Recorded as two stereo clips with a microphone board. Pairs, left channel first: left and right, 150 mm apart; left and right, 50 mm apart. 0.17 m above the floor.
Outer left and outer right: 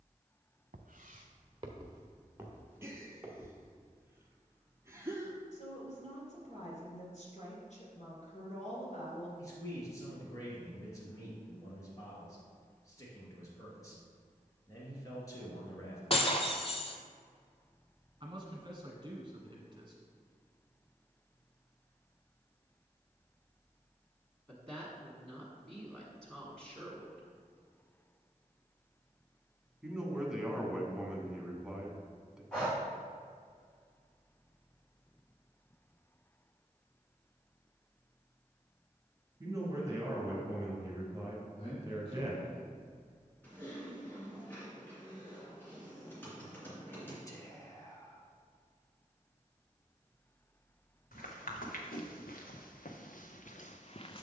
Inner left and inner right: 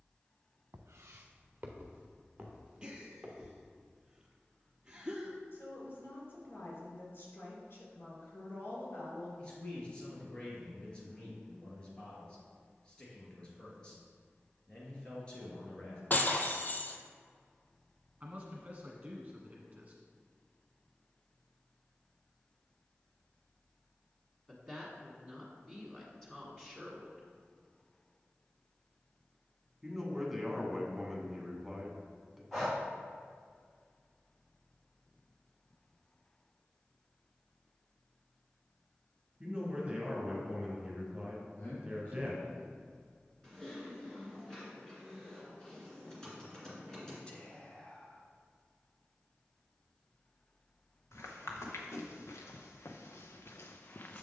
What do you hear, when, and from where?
0.7 s footsteps: 75° right (ahead or behind), 0.9 m; by 3.5 s 10° right (ahead or behind), 3 m
2.8 s a gasp: 20° right (ahead or behind), 1.1 m
5.5 s a woman speaking: 55° left (ahead or behind), 2.5 m
9.4 s a man speaking: 25° left (ahead or behind), 2.5 m
16.1 s breaking glass: 45° left (ahead or behind), 0.6 m
18.2 s a man speaking: 35° right (ahead or behind), 1.4 m
24.5 s a woman speaking: 5° left (ahead or behind), 1.2 m
29.8 s a man speaking: 5° right (ahead or behind), 1.1 m
32.5 s breathing: 5° left (ahead or behind), 1.8 m
39.4 s a man speaking: 25° right (ahead or behind), 2.5 m
41.6 s a man speaking: 45° left (ahead or behind), 2 m
43.4 s typing on a keyboard: 15° left (ahead or behind), 2.5 m
47.3 s whispering: 25° left (ahead or behind), 1.4 m
51.1 s footsteps: 85° left, 1.8 m; by 54.2 s 35° left (ahead or behind), 0.6 m